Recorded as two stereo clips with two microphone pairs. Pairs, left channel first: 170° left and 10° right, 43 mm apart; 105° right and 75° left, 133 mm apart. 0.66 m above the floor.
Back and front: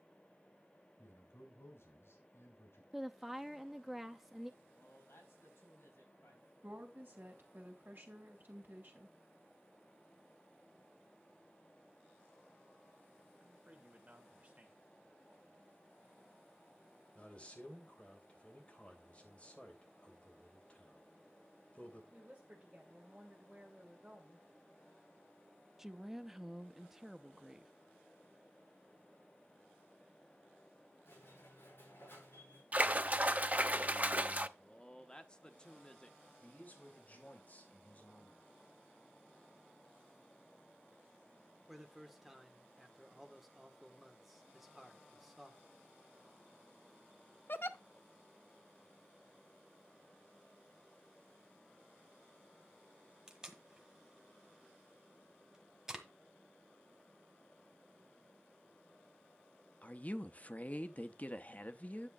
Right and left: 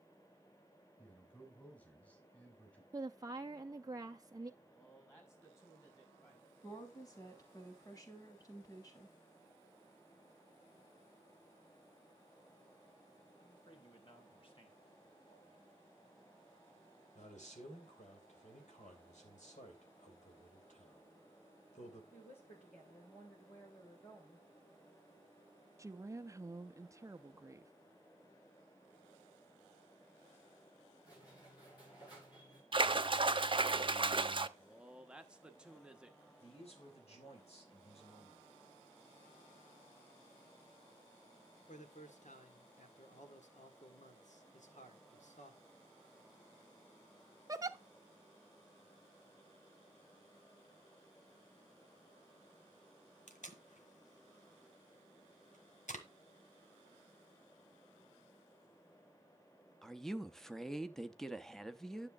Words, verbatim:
Yeah, go roses and virtue. For the fire and the grass and the... Oh, that's the tune that they cry. Nor beset by the pressure of temptation. I'm afraid you would not understand. Not a sailing craft of any kind was in sight of the little town. Though the we whispered together and wondered where we were going. She ran home in terrible grief. Oh, that's the tune, is it? These were the joints in his armor. For the first time, after all those awful months, his heart was soft. Are you afraid they'd get ahead of you?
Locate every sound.
1.0 s a man speaking: 175° left, 3 m
2.9 s a woman speaking: 75° left, 0.5 m
4.6 s a man speaking: 175° right, 5.5 m
6.6 s a woman speaking: 45° right, 3 m
13.4 s a man speaking: 60° right, 2.5 m
17.1 s a man speaking: 130° right, 3 m
22.1 s a woman speaking: 75° right, 3 m
25.8 s a woman speaking: 70° left, 0.5 m
31.0 s a squeak: 165° right, 7 m
32.7 s a splash: 40° left, 0.5 m
34.6 s a man speaking: 145° left, 1.0 m
36.4 s a man speaking: 140° right, 3.5 m
41.7 s a man speaking: 95° right, 1.7 m
47.5 s a giggle: 135° left, 0.7 m
53.3 s tape being pulled: 85° right, 1.4 m
59.8 s a woman speaking: 170° left, 0.7 m